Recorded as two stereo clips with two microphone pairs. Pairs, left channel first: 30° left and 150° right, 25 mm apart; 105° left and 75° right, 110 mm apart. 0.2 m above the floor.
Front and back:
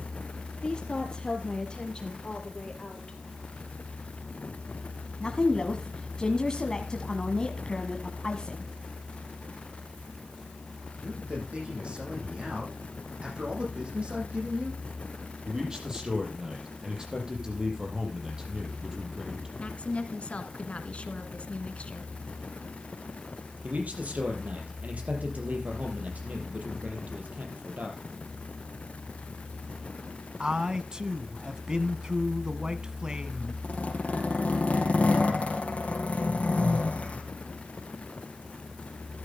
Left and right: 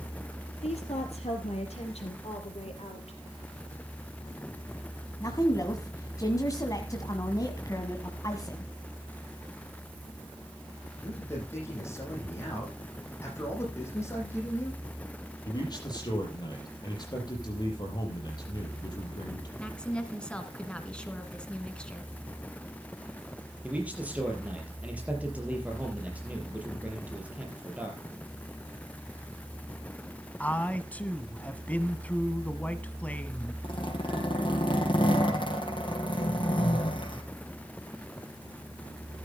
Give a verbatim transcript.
These thoughts held my attention all the way out. Nothing loath, Ginger selected an ornate pyramid of icing. You've been thinking of selling me out after all the business I've given you? We reached the store at night and expected to leave for home the next minute, which would bring Maxineff himself could not be sure of this new mixture. He reached the store at night and expected to leave for home the next noon, which would bring him to his camp before dark. I, too, have been through the white flame.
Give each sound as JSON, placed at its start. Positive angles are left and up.
{"t": 0.6, "sound": "a woman speaking", "azimuth_deg": 90, "distance_m": 5.0}
{"t": 5.2, "sound": "a woman speaking", "azimuth_deg": 70, "distance_m": 1.7}
{"t": 11.0, "sound": "a man speaking", "azimuth_deg": 170, "distance_m": 8.5}
{"t": 15.4, "sound": "a man speaking", "azimuth_deg": 155, "distance_m": 6.5}
{"t": 19.6, "sound": "a woman speaking", "azimuth_deg": 25, "distance_m": 2.5}
{"t": 23.6, "sound": "a man speaking", "azimuth_deg": -155, "distance_m": 5.0}
{"t": 30.4, "sound": "a man speaking", "azimuth_deg": 175, "distance_m": 1.3}
{"t": 33.6, "sound": "a zipper", "azimuth_deg": 60, "distance_m": 4.0}